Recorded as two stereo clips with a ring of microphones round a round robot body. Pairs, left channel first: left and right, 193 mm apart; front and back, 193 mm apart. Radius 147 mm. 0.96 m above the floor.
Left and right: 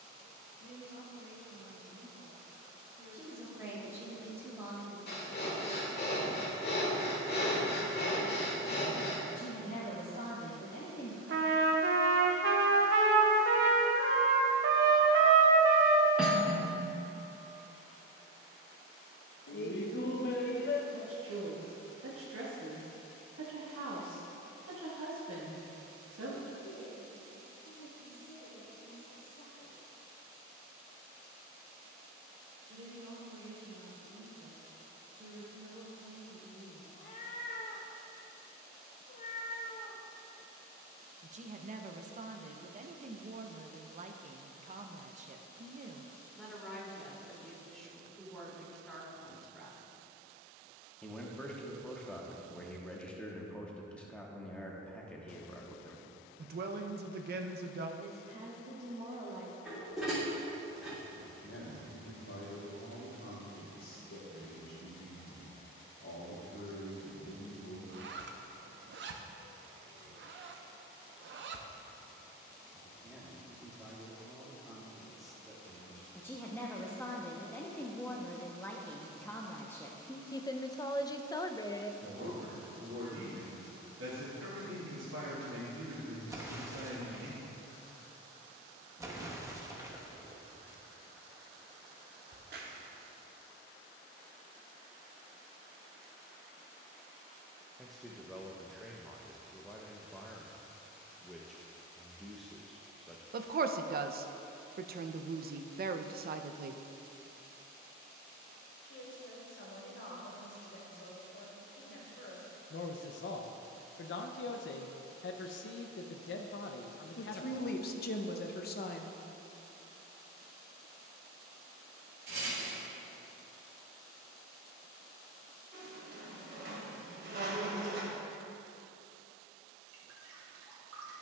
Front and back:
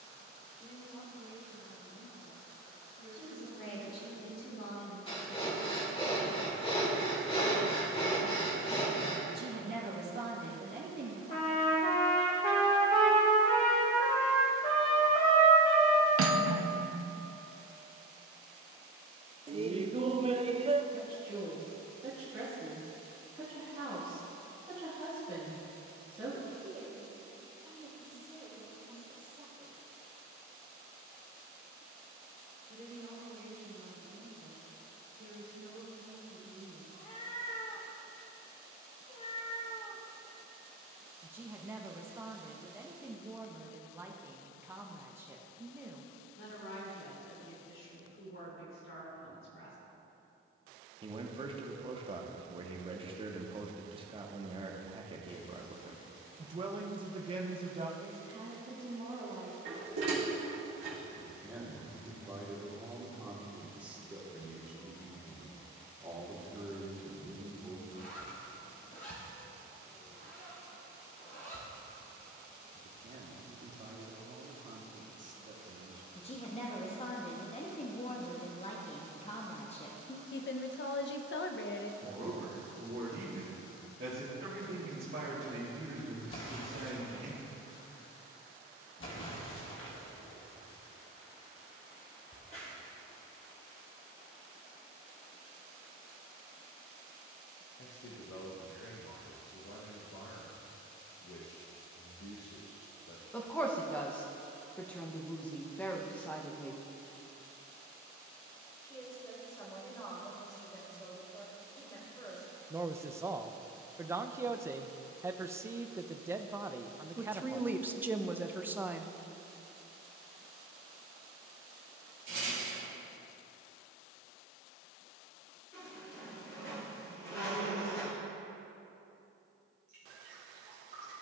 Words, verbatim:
He was afraid she had been too long in the Jean had never responded with anything. These girls really get such joy, such dresses, such a house, such a husband. So here, I have considerable funds for supper. It is an operation like Wednesday. There is no time to dream. Jean had never responded with anything warmer than liking and comradeship. He knew. Let a ride check at the official who wore a big scarf on his breast. He went first to the post office, where he registered and posted to Scotland Yard a packet he brought with him. Dwellings of the Gens of Douglas. This has been demoralized. And, in spite of all the conflicts that raged between them, all the curves and leans were moved. And, in spite of all the conflicts that raged. Jean had never responded with anything warmer than liking and comradeship. Youth in mythology celebrated it. Moreover, the war needed, as if everything conspired to make beautiful society king. Hence they developed a trade market to provide an environment which induces such... Of course it does, returned the Woozy very decidedly. Here stood somewhat in awe of Mister Wetzel, for even at first... Nor was this all, for Don Quixote had perceived that the dead body on the catapult... With three leaps, Jim was at her side.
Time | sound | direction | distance
0.6 | a woman speaking | 80° right | 1.9 m
3.1 | a woman speaking | 15° right | 2.5 m
5.1 | breathing | 60° left | 1.8 m
9.3 | a woman speaking | 145° left | 1.4 m
11.3 | a trumpet | 70° right | 1.0 m
16.2 | cutlery clinking | 175° right | 0.6 m
19.5 | laughter | 120° left | 0.6 m
20.9 | a woman speaking | 105° right | 1.3 m
26.6 | a woman speaking | 130° left | 1.9 m
32.7 | a woman speaking | 160° right | 2.5 m
36.9 | a cat meowing | 50° left | 0.9 m
41.2 | a woman speaking | 105° right | 0.5 m
46.3 | a woman speaking | straight ahead | 2.5 m
51.0 | a man speaking | 165° left | 0.8 m
56.4 | a man speaking | 115° right | 0.6 m
58.0 | a woman speaking | 135° right | 1.0 m
59.6 | dishes clattering | 175° right | 1.9 m
61.1 | a man speaking | 100° left | 2.5 m
67.9 | a zipper | 65° right | 0.6 m
72.8 | a man speaking | straight behind | 0.9 m
76.2 | a woman speaking | 20° left | 0.8 m
80.3 | a woman speaking | 20° left | 0.6 m
82.0 | a man speaking | 130° right | 2 m
86.3 | an explosion | 15° right | 1.2 m
92.3 | a crack | 65° right | 0.9 m
97.8 | a man speaking | straight ahead | 0.8 m
103.3 | a woman speaking | 80° right | 0.5 m
108.8 | a woman speaking | 75° left | 2.5 m
112.7 | a man speaking | 100° left | 0.5 m
117.2 | a woman speaking | 100° left | 0.6 m
122.3 | a rattle | 130° right | 1.9 m
125.7 | a squeak | 55° right | 1.9 m
129.9 | dripping | 115° right | 1.4 m